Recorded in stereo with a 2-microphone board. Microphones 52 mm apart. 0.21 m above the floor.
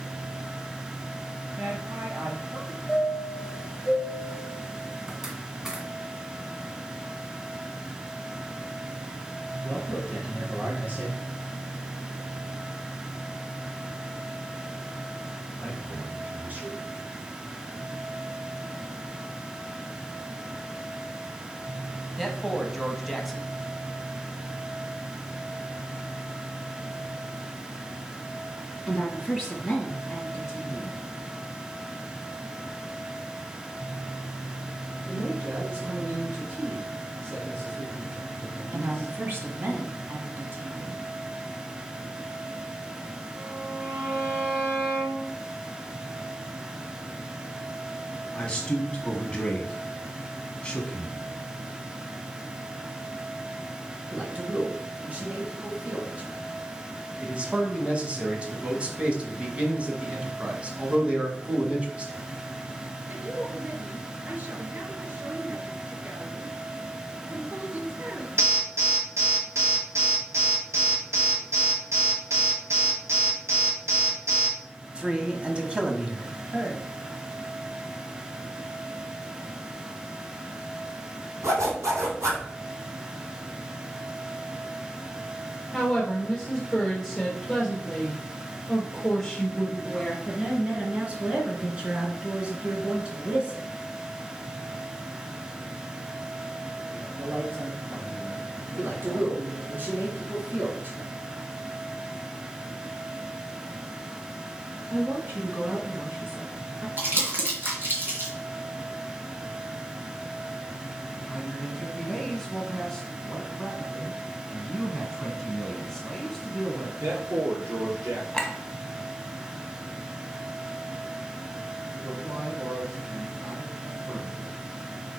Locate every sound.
1.6 s a woman speaking: 60° right (ahead or behind), 3 m
2.9 s a chime: 5° right (ahead or behind), 1.6 m
9.6 s a man speaking: 30° right (ahead or behind), 2.5 m
15.6 s a man speaking: 35° right (ahead or behind), 2 m
22.2 s a man speaking: centre (ahead or behind), 1.0 m
28.9 s a woman speaking: 10° right (ahead or behind), 2.5 m
35.1 s a man speaking: 45° right (ahead or behind), 2.5 m
38.7 s a woman speaking: 45° right (ahead or behind), 1.7 m
43.4 s a violin: 15° right (ahead or behind), 2 m
48.3 s a man speaking: 20° left (ahead or behind), 1.8 m
54.1 s a man speaking: 30° right (ahead or behind), 1.7 m
57.2 s a man speaking: 25° right (ahead or behind), 1.5 m
63.1 s a woman speaking: 40° right (ahead or behind), 4 m
68.4 s an alarm: 65° right (ahead or behind), 2.5 m
75.0 s a man speaking: 20° right (ahead or behind), 1.1 m
76.4 s a man speaking: 30° right (ahead or behind), 1.1 m
81.4 s a zipper: 80° right, 3.5 m
85.7 s a woman speaking: centre (ahead or behind), 3 m
90.2 s a woman speaking: 20° right (ahead or behind), 2.5 m
96.9 s a man speaking: 50° right (ahead or behind), 1.7 m
98.8 s a man speaking: 40° right (ahead or behind), 3 m
104.9 s a woman speaking: 45° right (ahead or behind), 2.5 m
107.0 s crumpling: 45° right (ahead or behind), 2.5 m
111.1 s a man speaking: 5° left (ahead or behind), 1.6 m
117.0 s a man speaking: 70° right (ahead or behind), 3.5 m
118.3 s a clink: 15° left (ahead or behind), 1.2 m
121.9 s a man speaking: 70° right (ahead or behind), 3.5 m